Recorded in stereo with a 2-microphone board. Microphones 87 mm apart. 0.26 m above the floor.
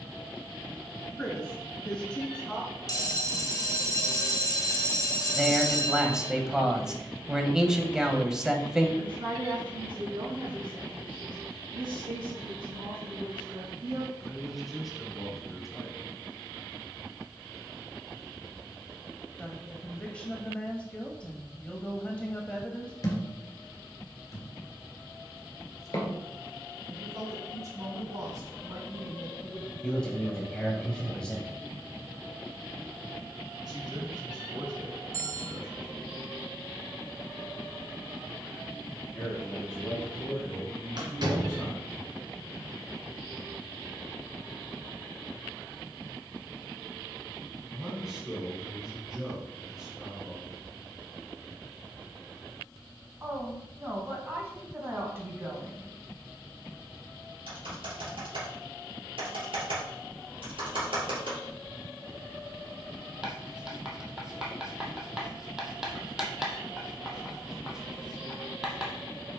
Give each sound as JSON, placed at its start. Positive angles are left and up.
{"t": 1.2, "sound": "a woman speaking", "side_deg": 10, "distance_m": 3.0}
{"t": 2.9, "sound": "a bell", "side_deg": 40, "distance_m": 0.9}
{"t": 5.3, "sound": "a man speaking", "side_deg": -5, "distance_m": 1.0}
{"t": 9.0, "sound": "a woman speaking", "side_deg": -65, "distance_m": 3.0}
{"t": 14.2, "sound": "a man speaking", "side_deg": -5, "distance_m": 3.5}
{"t": 19.4, "sound": "a woman speaking", "side_deg": 15, "distance_m": 1.2}
{"t": 23.0, "sound": "a thud", "side_deg": 45, "distance_m": 2.0}
{"t": 26.9, "sound": "a woman speaking", "side_deg": -40, "distance_m": 1.9}
{"t": 29.8, "sound": "a man speaking", "side_deg": 10, "distance_m": 1.2}
{"t": 33.6, "sound": "a man speaking", "side_deg": -55, "distance_m": 2.5}
{"t": 35.1, "sound": "a bell", "side_deg": -35, "distance_m": 1.3}
{"t": 39.1, "sound": "a man speaking", "side_deg": 0, "distance_m": 2.0}
{"t": 41.0, "sound": "a door slam", "side_deg": -55, "distance_m": 2.5}
{"t": 47.7, "sound": "a man speaking", "side_deg": -5, "distance_m": 2.5}
{"t": 53.2, "sound": "a woman speaking", "side_deg": -30, "distance_m": 2.0}
{"t": 57.5, "sound": "typing on a keyboard", "side_deg": -75, "distance_m": 3.5}
{"t": 63.2, "sound": "writing", "side_deg": -5, "distance_m": 1.4}